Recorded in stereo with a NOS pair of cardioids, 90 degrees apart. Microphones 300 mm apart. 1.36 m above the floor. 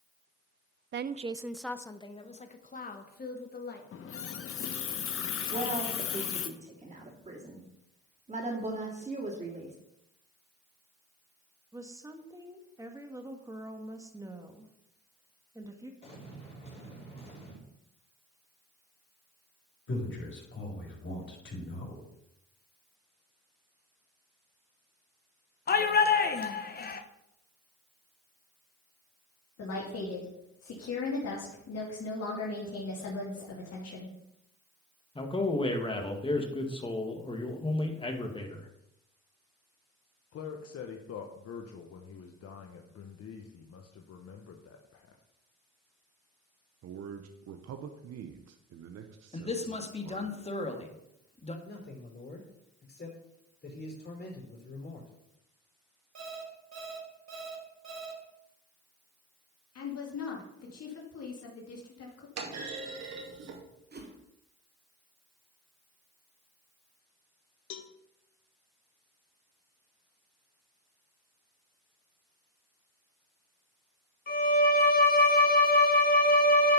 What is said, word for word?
Then Jason saw something that was like a cloud filled with a light. Well, at least he was taken out of prison. Madame Bonacieux was released. Was something every little girl must know. And if you... Villagers always want to know. Are you ready? The light faded. Secure in the dusk, Noakes no longer maintained a semblance of attention. Now go away, Rattle. There's good soul, or you'll only aggravate her. Cleric said he thought Virgil, when he was dying at Brindisi, must have remembered that path. The word Republic needs in the next... And this must be done thoroughly. Done nothing, my lord, except that he is tormented with remorse. And was not the chief of police of the district of Quebec.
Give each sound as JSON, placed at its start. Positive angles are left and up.
{"t": 0.9, "sound": "a woman speaking", "azimuth_deg": -45, "distance_m": 0.6}
{"t": 3.9, "sound": "a running tap", "azimuth_deg": 50, "distance_m": 1.0}
{"t": 5.5, "sound": "a woman speaking", "azimuth_deg": -25, "distance_m": 3.0}
{"t": 11.7, "sound": "a woman speaking", "azimuth_deg": -10, "distance_m": 1.7}
{"t": 16.0, "sound": "an explosion", "azimuth_deg": 20, "distance_m": 4.5}
{"t": 19.9, "sound": "a man speaking", "azimuth_deg": 40, "distance_m": 4.5}
{"t": 25.7, "sound": "a shout", "azimuth_deg": 35, "distance_m": 1.0}
{"t": 29.6, "sound": "a woman speaking", "azimuth_deg": 60, "distance_m": 3.0}
{"t": 35.1, "sound": "a man speaking", "azimuth_deg": 20, "distance_m": 2.0}
{"t": 40.3, "sound": "a man speaking", "azimuth_deg": 55, "distance_m": 1.2}
{"t": 46.8, "sound": "a man speaking", "azimuth_deg": -65, "distance_m": 1.0}
{"t": 49.3, "sound": "a man speaking", "azimuth_deg": 20, "distance_m": 1.9}
{"t": 51.6, "sound": "a man speaking", "azimuth_deg": 35, "distance_m": 5.0}
{"t": 56.1, "sound": "an alarm clock", "azimuth_deg": -65, "distance_m": 3.0}
{"t": 59.8, "sound": "a woman speaking", "azimuth_deg": 60, "distance_m": 2.5}
{"t": 62.4, "sound": "a clunk", "azimuth_deg": -65, "distance_m": 2.5}
{"t": 63.9, "sound": "a whoosh", "azimuth_deg": -35, "distance_m": 2.5}
{"t": 67.7, "sound": "a cowbell", "azimuth_deg": 70, "distance_m": 1.0}
{"t": 74.3, "sound": "a violin", "azimuth_deg": 35, "distance_m": 1.8}